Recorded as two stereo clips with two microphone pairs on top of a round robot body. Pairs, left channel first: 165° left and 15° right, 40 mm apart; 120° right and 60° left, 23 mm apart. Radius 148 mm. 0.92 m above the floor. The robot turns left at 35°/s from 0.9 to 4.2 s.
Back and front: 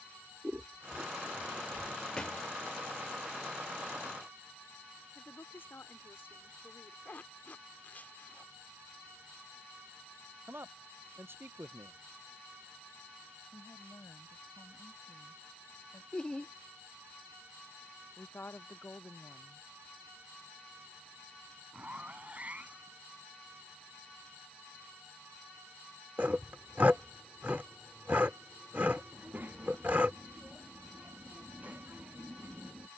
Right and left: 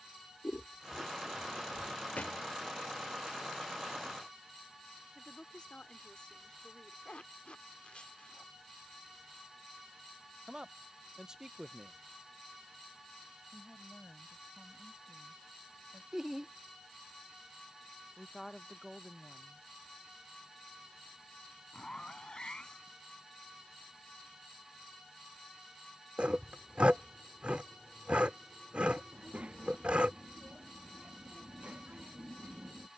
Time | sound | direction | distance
0.4 | scissors | 80° right | ?
2.2 | a thud | 120° right | ?
5.2 | a woman speaking | 165° right | ?
7.0 | a zipper | 150° right | ?
10.5 | a man speaking | straight ahead | ?
13.5 | a woman speaking | straight behind | ?
16.1 | laughter | 130° left | ?
18.2 | a woman speaking | 160° left | ?
21.7 | a zipper | 70° right | ?
26.2 | sawing | 30° left | ?
29.1 | a child speaking | 35° left | ?